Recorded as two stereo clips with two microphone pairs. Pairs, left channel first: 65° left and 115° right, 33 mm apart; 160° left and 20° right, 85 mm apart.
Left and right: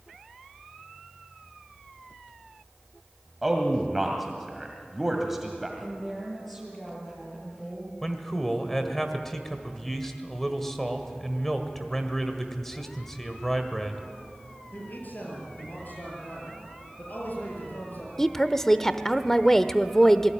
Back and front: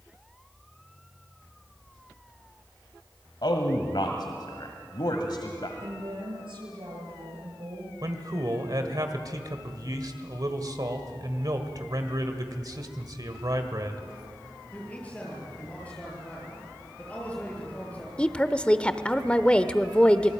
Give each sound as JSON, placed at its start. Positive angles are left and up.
{"t": 3.4, "sound": "a man speaking", "azimuth_deg": 155, "distance_m": 1.8}
{"t": 5.8, "sound": "a woman speaking", "azimuth_deg": -25, "distance_m": 8.5}
{"t": 8.0, "sound": "a man speaking", "azimuth_deg": -15, "distance_m": 1.7}
{"t": 14.7, "sound": "a man speaking", "azimuth_deg": 85, "distance_m": 7.0}
{"t": 18.2, "sound": "a woman speaking", "azimuth_deg": 105, "distance_m": 0.8}